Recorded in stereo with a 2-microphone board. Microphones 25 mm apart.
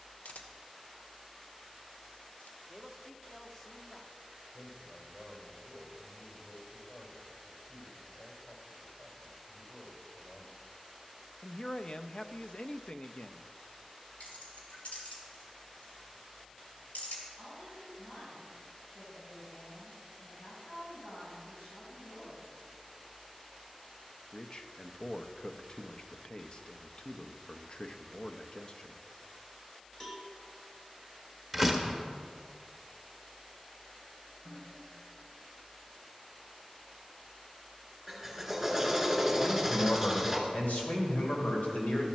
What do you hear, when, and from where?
0.2 s a camera shutter: 75° left (ahead or behind), 1.0 m
2.7 s a man speaking: 10° left (ahead or behind), 1.0 m
4.5 s a man speaking: 20° left (ahead or behind), 4 m
11.4 s a man speaking: 40° left (ahead or behind), 0.5 m
14.2 s keys jangling: 75° left (ahead or behind), 2.5 m
17.4 s a woman speaking: 80° left, 5 m
24.3 s a man speaking: 35° left (ahead or behind), 0.7 m
30.0 s a cowbell: 20° left (ahead or behind), 1.8 m
31.5 s a door slam: centre (ahead or behind), 1.2 m
34.5 s a snare drum: 70° left (ahead or behind), 4 m
38.1 s a drill: 10° right (ahead or behind), 1.8 m
39.4 s a man speaking: 75° left (ahead or behind), 3 m